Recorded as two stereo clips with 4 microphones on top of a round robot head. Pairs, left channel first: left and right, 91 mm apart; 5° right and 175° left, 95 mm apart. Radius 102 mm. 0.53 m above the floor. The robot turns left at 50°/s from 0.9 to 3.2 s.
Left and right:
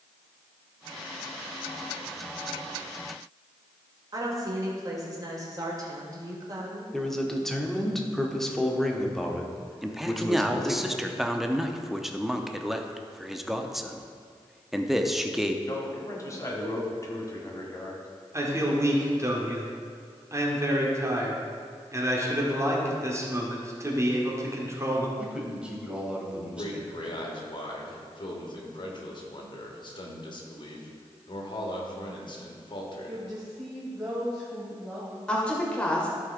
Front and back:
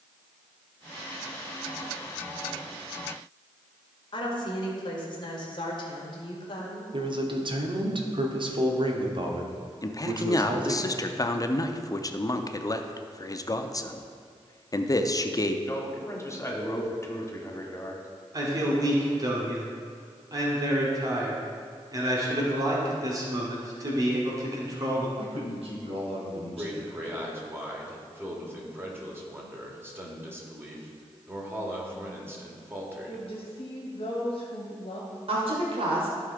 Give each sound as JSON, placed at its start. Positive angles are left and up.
{"t": 4.1, "sound": "a woman speaking", "azimuth_deg": -40, "distance_m": 1.9}
{"t": 6.9, "sound": "a man speaking", "azimuth_deg": 175, "distance_m": 1.4}
{"t": 9.8, "sound": "a man speaking", "azimuth_deg": -5, "distance_m": 0.7}
{"t": 15.7, "sound": "a man speaking", "azimuth_deg": 45, "distance_m": 1.7}
{"t": 18.3, "sound": "a man speaking", "azimuth_deg": -145, "distance_m": 1.8}
{"t": 25.2, "sound": "a man speaking", "azimuth_deg": -170, "distance_m": 2.5}
{"t": 26.6, "sound": "a man speaking", "azimuth_deg": 110, "distance_m": 2.0}
{"t": 33.1, "sound": "a woman speaking", "azimuth_deg": -15, "distance_m": 2.0}
{"t": 35.3, "sound": "a woman speaking", "azimuth_deg": 170, "distance_m": 1.8}